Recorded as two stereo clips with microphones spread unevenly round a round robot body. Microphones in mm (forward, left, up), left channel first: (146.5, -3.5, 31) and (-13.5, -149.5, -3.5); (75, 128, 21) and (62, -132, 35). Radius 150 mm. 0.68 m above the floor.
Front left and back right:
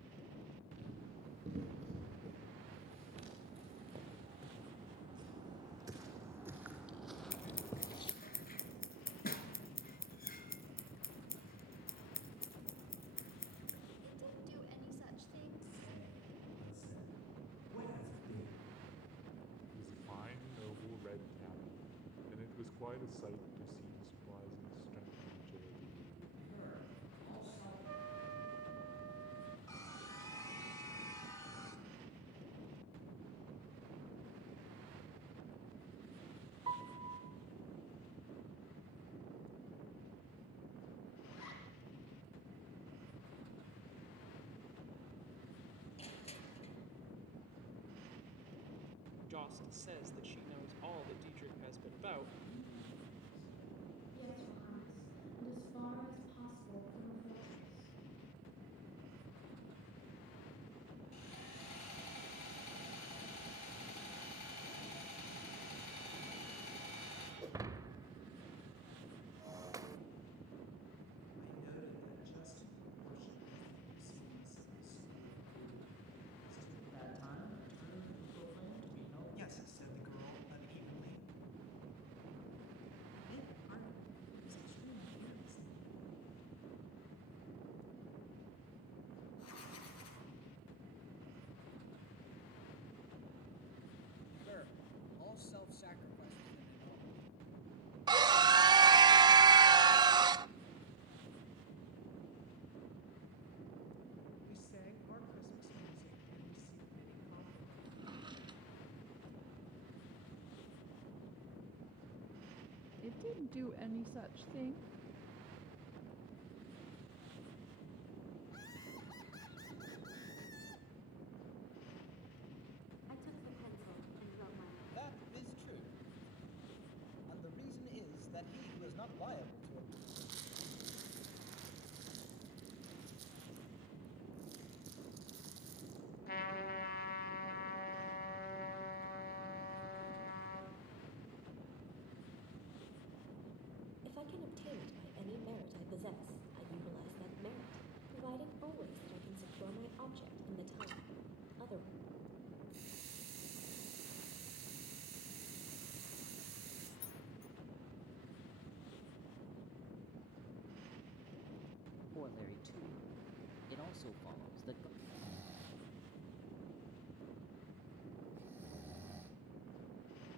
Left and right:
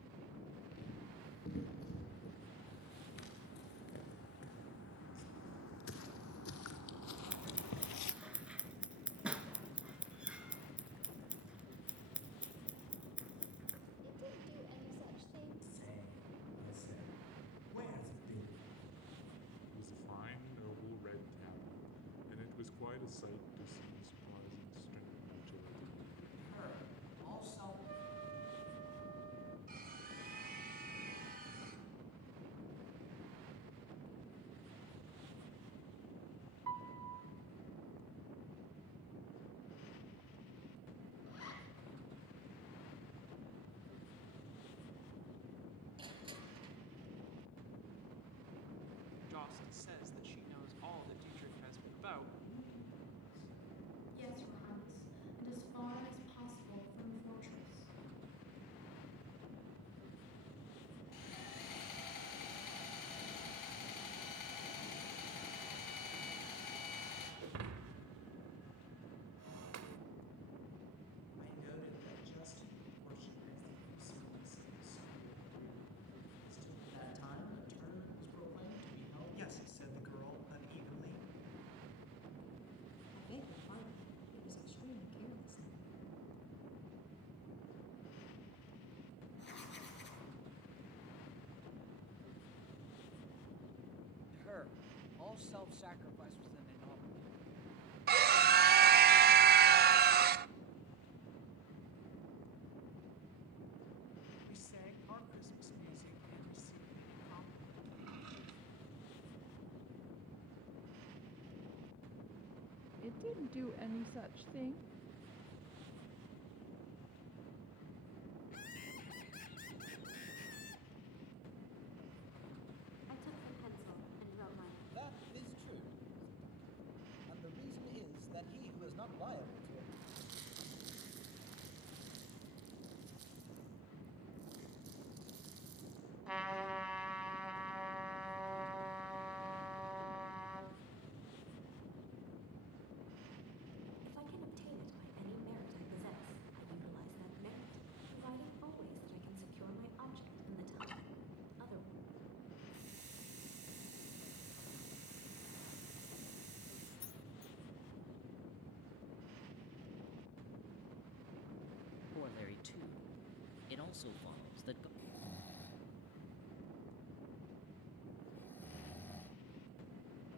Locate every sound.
0.7 s footsteps: 150° left, 5.5 m; by 8.2 s 100° left, 1.0 m
7.3 s scissors: 5° right, 3.5 m
14.0 s a woman speaking: 170° right, 3.5 m
15.6 s a man speaking: 90° left, 9.5 m
19.7 s a man speaking: 135° left, 1.7 m
26.4 s a man speaking: 115° left, 8 m
27.8 s a trumpet: 120° right, 1.3 m
29.7 s a scream: 35° right, 6 m
36.7 s a piano: 75° right, 2.5 m
41.3 s a zipper: 55° left, 5 m
46.0 s crushing: 20° right, 6.5 m
49.3 s a woman speaking: 85° right, 2.5 m
52.4 s a man speaking: 90° left, 6.5 m
54.1 s a woman speaking: 120° left, 9.5 m
61.1 s sawing: 85° left, 6.5 m
67.4 s breaking glass: 60° right, 1.8 m
71.4 s a woman speaking: 85° left, 9 m
76.8 s a man speaking: 130° left, 8 m
79.3 s a man speaking: 55° left, 4.5 m
83.1 s a woman speaking: 15° left, 8 m
89.4 s writing: 35° left, 8.5 m
94.3 s a man speaking: 5° right, 1.7 m
98.1 s a scream: 110° right, 0.5 m
104.4 s a woman speaking: 105° left, 2.5 m
107.8 s a drawer: 65° right, 3 m
113.0 s a woman speaking: straight behind, 0.7 m
118.5 s laughter: 120° left, 1.4 m
123.1 s a woman speaking: 80° left, 2.5 m
124.9 s a man speaking: 20° right, 3 m
129.9 s crumpling: 140° right, 5 m
136.3 s a trumpet: 5° right, 4 m
144.1 s a woman speaking: 75° right, 3 m
150.8 s chewing: 175° left, 1.5 m
152.7 s a running tap: 160° right, 7.5 m
157.0 s keys jangling: 65° left, 2.5 m
162.2 s a man speaking: 125° left, 0.9 m
165.0 s snoring: 160° left, 0.7 m